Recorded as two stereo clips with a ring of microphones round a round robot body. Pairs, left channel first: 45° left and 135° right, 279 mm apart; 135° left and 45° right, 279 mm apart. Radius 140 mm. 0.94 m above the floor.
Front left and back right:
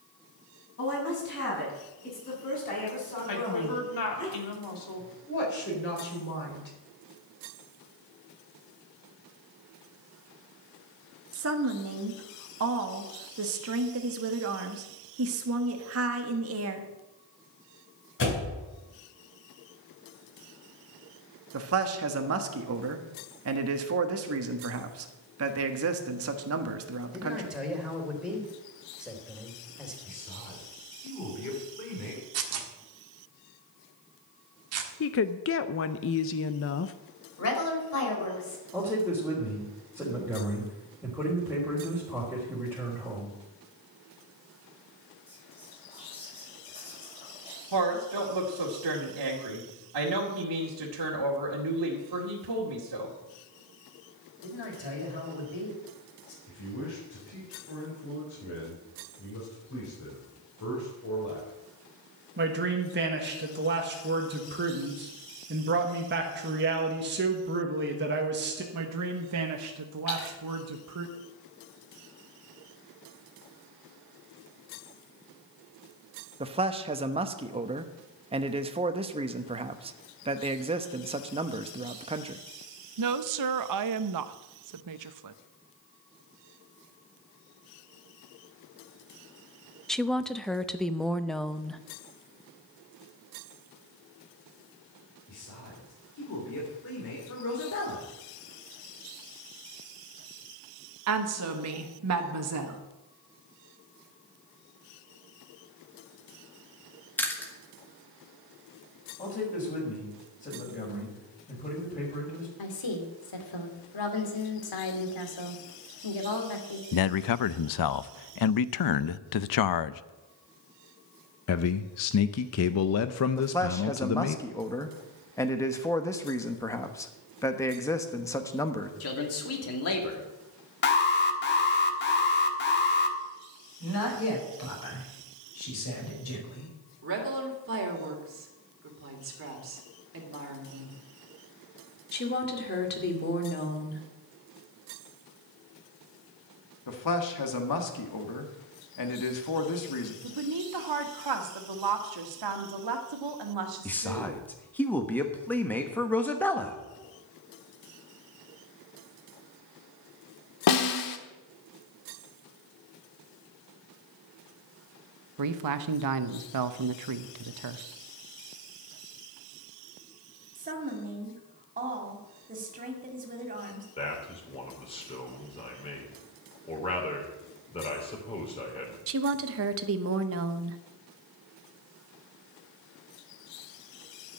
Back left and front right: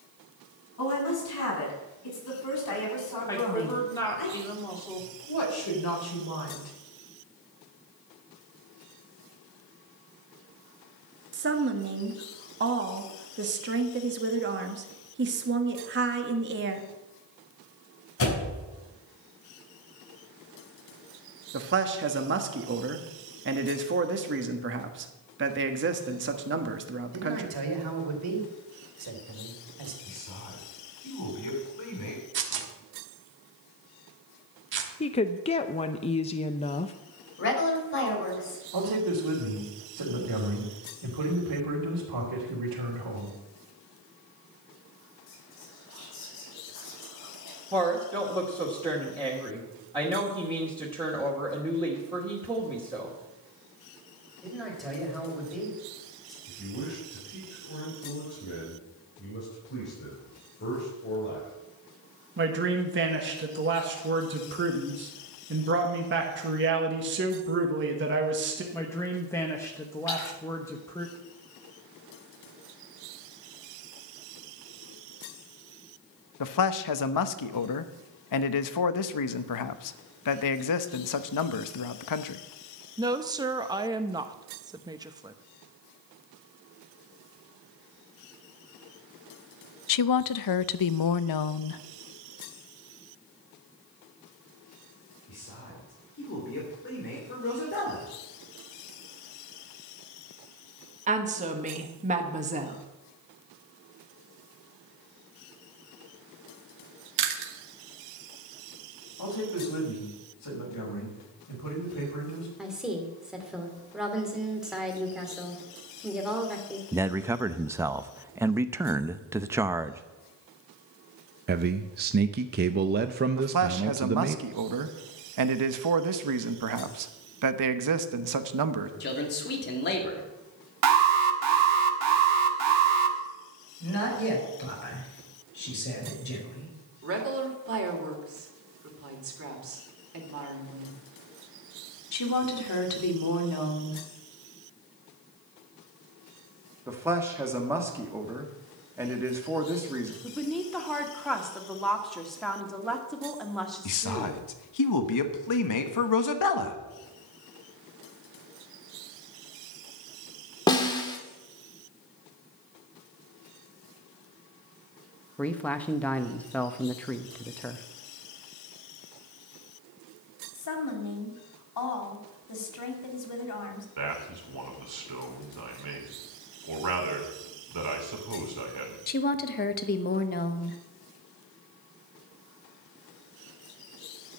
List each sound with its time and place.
0.8 s a woman speaking: 95° left, 7 m; by 4.3 s 115° left, 7.5 m
3.3 s a woman speaking: 55° left, 3 m
5.3 s a woman speaking: 95° left, 5 m
11.3 s a woman speaking: 95° right, 1.6 m
18.2 s a door slam: 95° left, 7 m
21.5 s a man speaking: 95° right, 1.5 m
27.1 s a man speaking: 50° right, 3 m
30.1 s a man speaking: 110° left, 8 m
32.3 s tearing paper: 95° right, 1.6 m
35.0 s a woman speaking: 70° left, 0.6 m
37.4 s a woman speaking: 85° left, 4.5 m
38.7 s a man speaking: 45° right, 3.5 m
45.3 s whispering: 115° left, 4.5 m
47.7 s a woman speaking: 120° right, 2 m
54.4 s a man speaking: 45° left, 4 m
56.5 s a man speaking: 85° left, 4.5 m
62.4 s a man speaking: 90° right, 1.6 m
68.7 s a man speaking: 145° right, 1.1 m
70.1 s a splash: 100° left, 7.5 m
76.4 s a man speaking: 155° left, 0.9 m
83.0 s a woman speaking: 120° right, 0.8 m
89.9 s a woman speaking: 135° left, 0.6 m
95.3 s a man speaking: 85° left, 3 m
101.1 s a woman speaking: 110° right, 1.5 m
107.2 s chewing: 40° right, 1.7 m
109.2 s a man speaking: 110° left, 5 m
112.6 s a woman speaking: 45° left, 2.5 m
116.9 s a man speaking: 35° left, 0.5 m
121.5 s a man speaking: 10° left, 0.5 m
123.4 s a man speaking: 35° right, 1.1 m
129.0 s a man speaking: 80° left, 2.5 m
130.8 s an alarm: 10° right, 1.4 m
133.8 s a man speaking: 80° left, 5.5 m
137.0 s a woman speaking: 90° right, 3 m
142.1 s a woman speaking: 100° left, 2 m
146.9 s a man speaking: 35° left, 1.9 m
150.2 s a woman speaking: 135° right, 1.8 m
153.8 s a man speaking: 130° left, 1.2 m
160.7 s a snare drum: 60° left, 1.2 m
165.4 s a man speaking: 140° right, 0.9 m
170.6 s a woman speaking: 160° left, 2.5 m
174.0 s a man speaking: 25° right, 3 m
179.1 s a woman speaking: 170° right, 1.0 m